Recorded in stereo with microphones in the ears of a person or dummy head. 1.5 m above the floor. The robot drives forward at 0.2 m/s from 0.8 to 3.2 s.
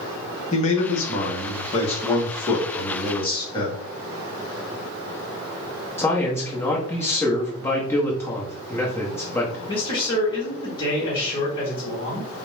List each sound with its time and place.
0.5 s a man speaking: 45° left (ahead or behind), 0.6 m; by 3.8 s 25° left (ahead or behind), 1.0 m
6.0 s a man speaking: 10° left (ahead or behind), 0.7 m
9.7 s a man speaking: 30° left (ahead or behind), 1.1 m